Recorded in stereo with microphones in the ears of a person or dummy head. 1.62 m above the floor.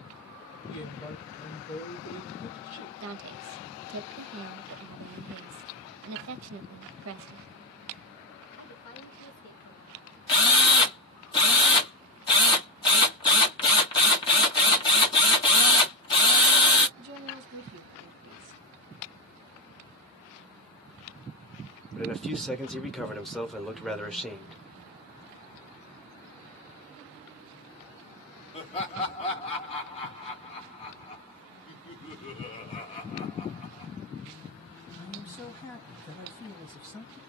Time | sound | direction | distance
0.7 | a woman speaking | 15° left (ahead or behind) | 1.5 m
3.0 | a woman speaking | 80° right | 0.6 m
8.6 | a woman speaking | 65° left (ahead or behind) | 1.0 m
10.3 | a drill | 20° left (ahead or behind) | 1.2 m
17.0 | a woman speaking | 60° right (ahead or behind) | 0.9 m
21.9 | a man speaking | 10° left (ahead or behind) | 0.6 m
28.5 | laughter | 25° left (ahead or behind) | 1.2 m
35.0 | a man speaking | 20° left (ahead or behind) | 1.6 m